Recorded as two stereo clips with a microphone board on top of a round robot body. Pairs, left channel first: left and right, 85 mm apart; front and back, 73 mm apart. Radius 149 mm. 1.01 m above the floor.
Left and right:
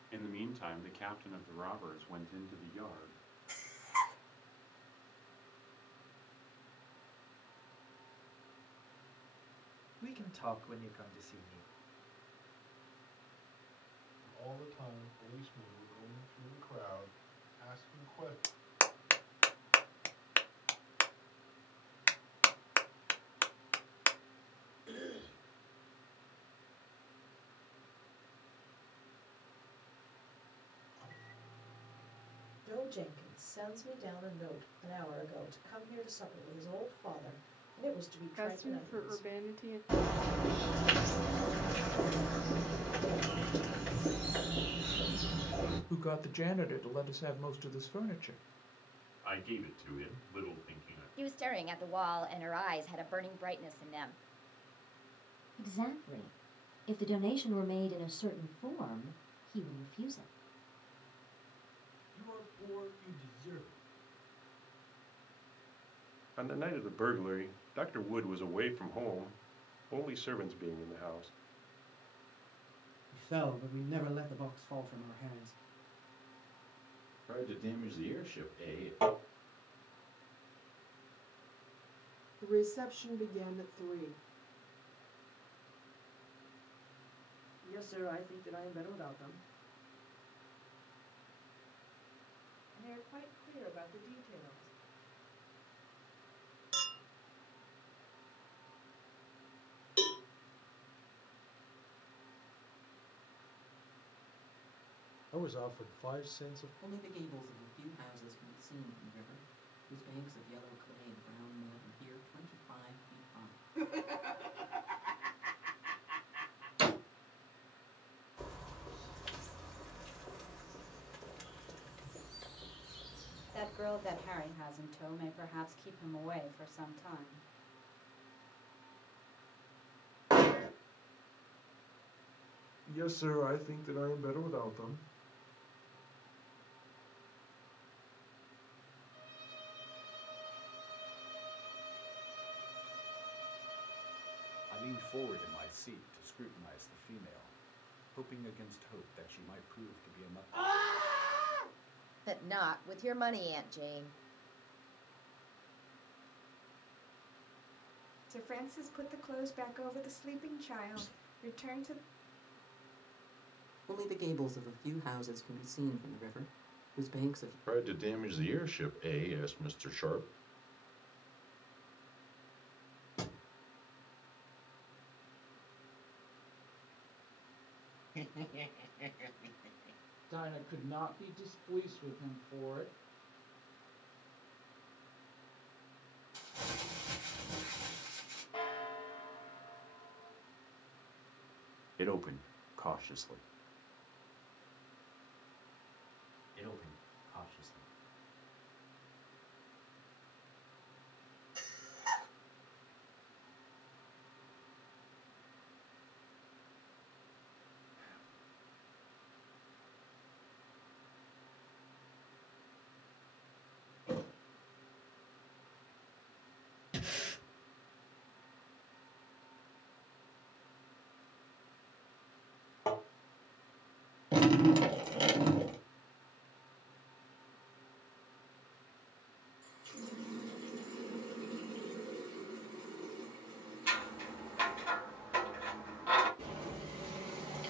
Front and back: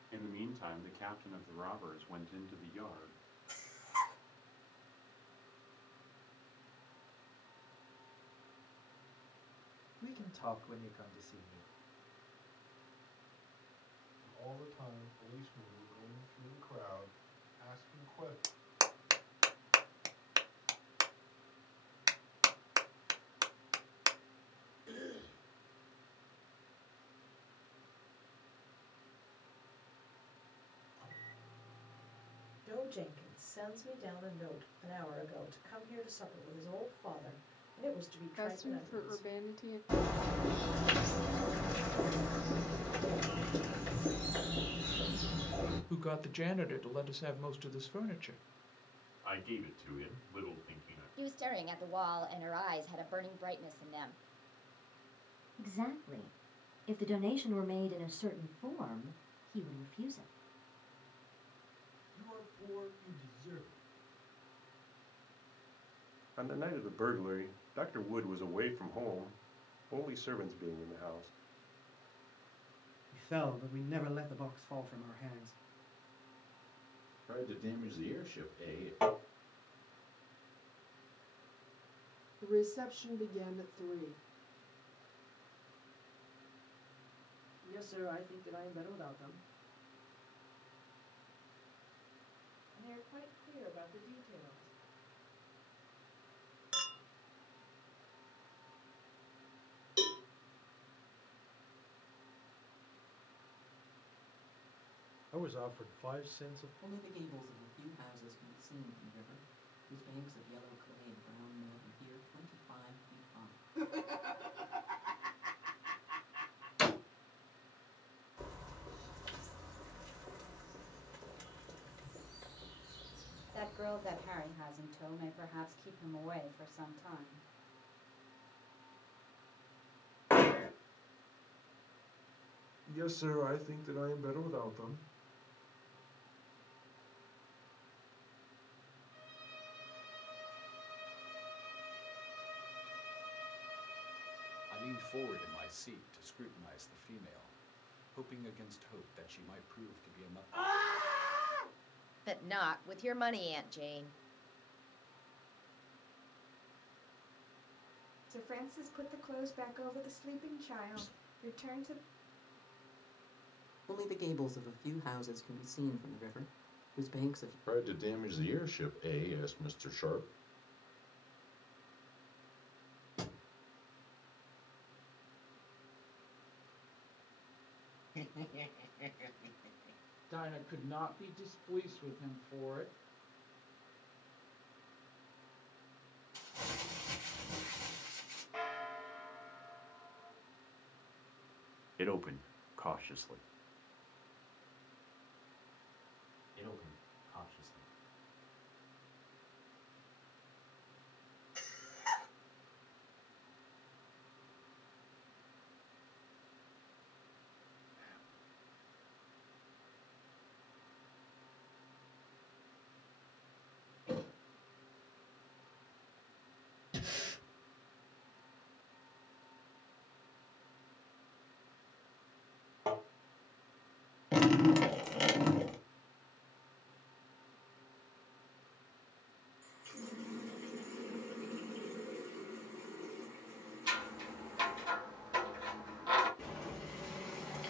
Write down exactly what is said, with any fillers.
In the meantime, the captain of the robbers went into the yard. We can talk when you come to see me. All the time, policemen were going through the crowd, asking questions. Joe Jenkins sends me down a note an hour ago to come here to supper with his old father, and it was to be tripe and onions. For urbanity and... Who got the janitor to let us have most of this furniture? I gave it to him, little thinking I... She was staring at the wall, and her eyes had a burning brightness in them. Exactly. If the donation were made in a certain form, he would refuse it. You are poor, you deserve it. On the night of the burglary, Doctor Wood was away from home, only servants being in the house. He fell, but we never let the box fall from our hands. Tried to damage the airship, eh? The reception began at three. Yes, sir, I think that I am better without them. And they are quite clear about the details. I was offered five cents of... Only the gables of a few houses can be seen from the river, whose banks of yellow clay and brown mud are here twenty-five feet high. That girl that Harry has in tow may perhaps keep him away for some time. Yes, sir, I think that I am better without them. I leaned forward in my seat to scrutinize the female, hoping against hope that she might prove to be a mother. Ah! But not with your money, Aunt Jane. Sir Francis put the clothes back over the sleeping child, returned to... Only the gables of a few houses can be seen from the river, whose banks of... Tried to damage the airship, eh? Asked Mister Sharp. Dinah could not be displeased with him for it. It opened cautiously. It opened cautiously.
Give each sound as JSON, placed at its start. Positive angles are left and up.
{"t": 0.1, "sound": "a man speaking", "azimuth_deg": 170, "distance_m": 1.3}
{"t": 3.5, "sound": "breathing", "azimuth_deg": -160, "distance_m": 2.5}
{"t": 10.0, "sound": "a man speaking", "azimuth_deg": 0, "distance_m": 1.1}
{"t": 14.2, "sound": "a man speaking", "azimuth_deg": -170, "distance_m": 2.5}
{"t": 18.4, "sound": "a clap", "azimuth_deg": 155, "distance_m": 0.5}
{"t": 24.9, "sound": "a cough", "azimuth_deg": -165, "distance_m": 2.5}
{"t": 31.0, "sound": "a microwave", "azimuth_deg": -175, "distance_m": 2.5}
{"t": 32.7, "sound": "a woman speaking", "azimuth_deg": -110, "distance_m": 1.5}
{"t": 38.3, "sound": "a woman speaking", "azimuth_deg": -30, "distance_m": 0.6}
{"t": 39.9, "sound": "a bird", "azimuth_deg": -165, "distance_m": 1.9}
{"t": 45.9, "sound": "a woman speaking", "azimuth_deg": 85, "distance_m": 0.7}
{"t": 49.2, "sound": "a man speaking", "azimuth_deg": -165, "distance_m": 2.5}
{"t": 51.2, "sound": "a woman speaking", "azimuth_deg": -165, "distance_m": 0.5}
{"t": 55.6, "sound": "a woman speaking", "azimuth_deg": 115, "distance_m": 1.0}
{"t": 62.1, "sound": "a man speaking", "azimuth_deg": -170, "distance_m": 2.5}
{"t": 66.4, "sound": "a man speaking", "azimuth_deg": -165, "distance_m": 0.9}
{"t": 73.1, "sound": "a man speaking", "azimuth_deg": -105, "distance_m": 0.8}
{"t": 77.3, "sound": "a man speaking", "azimuth_deg": -170, "distance_m": 1.3}
{"t": 79.0, "sound": "tapping", "azimuth_deg": -100, "distance_m": 1.6}
{"t": 82.4, "sound": "a woman speaking", "azimuth_deg": -150, "distance_m": 1.5}
{"t": 87.6, "sound": "a man speaking", "azimuth_deg": 165, "distance_m": 1.2}
{"t": 92.8, "sound": "a woman speaking", "azimuth_deg": 175, "distance_m": 1.6}
{"t": 96.7, "sound": "a clink", "azimuth_deg": -105, "distance_m": 0.5}
{"t": 100.0, "sound": "a cowbell", "azimuth_deg": 165, "distance_m": 1.4}
{"t": 105.3, "sound": "a man speaking", "azimuth_deg": 110, "distance_m": 0.6}
{"t": 106.8, "sound": "a man speaking", "azimuth_deg": -170, "distance_m": 1.5}
{"t": 113.8, "sound": "laughter", "azimuth_deg": -160, "distance_m": 1.8}
{"t": 116.8, "sound": "a door slam", "azimuth_deg": -85, "distance_m": 1.0}
{"t": 118.4, "sound": "a bird", "azimuth_deg": 180, "distance_m": 2.0}
{"t": 123.5, "sound": "a woman speaking", "azimuth_deg": -175, "distance_m": 1.5}
{"t": 130.3, "sound": "hammering", "azimuth_deg": -60, "distance_m": 0.8}
{"t": 132.9, "sound": "a man speaking", "azimuth_deg": 145, "distance_m": 1.1}
{"t": 139.1, "sound": "a violin", "azimuth_deg": -115, "distance_m": 2.0}
{"t": 144.7, "sound": "a man speaking", "azimuth_deg": 85, "distance_m": 0.8}
{"t": 150.5, "sound": "a scream", "azimuth_deg": -120, "distance_m": 2.0}
{"t": 152.3, "sound": "a woman speaking", "azimuth_deg": -95, "distance_m": 0.6}
{"t": 158.3, "sound": "a woman speaking", "azimuth_deg": -175, "distance_m": 1.3}
{"t": 161.0, "sound": "a clunk", "azimuth_deg": 90, "distance_m": 1.0}
{"t": 163.9, "sound": "a man speaking", "azimuth_deg": -40, "distance_m": 0.7}
{"t": 167.7, "sound": "a man speaking", "azimuth_deg": -10, "distance_m": 0.7}
{"t": 173.2, "sound": "a thud", "azimuth_deg": 140, "distance_m": 0.6}
{"t": 178.2, "sound": "laughter", "azimuth_deg": 30, "distance_m": 0.7}
{"t": 180.3, "sound": "a woman speaking", "azimuth_deg": -100, "distance_m": 1.0}
{"t": 186.3, "sound": "crumpling", "azimuth_deg": -140, "distance_m": 2.0}
{"t": 188.5, "sound": "a bell", "azimuth_deg": 95, "distance_m": 0.5}
{"t": 192.0, "sound": "a man speaking", "azimuth_deg": -120, "distance_m": 0.5}
{"t": 196.6, "sound": "a man speaking", "azimuth_deg": -170, "distance_m": 2.5}
{"t": 201.6, "sound": "breathing", "azimuth_deg": -75, "distance_m": 1.0}
{"t": 207.9, "sound": "whispering", "azimuth_deg": -150, "distance_m": 2.0}
{"t": 214.1, "sound": "a thud", "azimuth_deg": 150, "distance_m": 1.4}
{"t": 216.9, "sound": "breathing", "azimuth_deg": -170, "distance_m": 1.0}
{"t": 222.9, "sound": "tapping", "azimuth_deg": 145, "distance_m": 0.5}
{"t": 224.3, "sound": "dripping", "azimuth_deg": -85, "distance_m": 1.3}
{"t": 229.6, "sound": "a running tap", "azimuth_deg": -125, "distance_m": 1.1}
{"t": 233.9, "sound": "scissors", "azimuth_deg": -155, "distance_m": 1.3}
{"t": 236.4, "sound": "boiling", "azimuth_deg": -85, "distance_m": 0.8}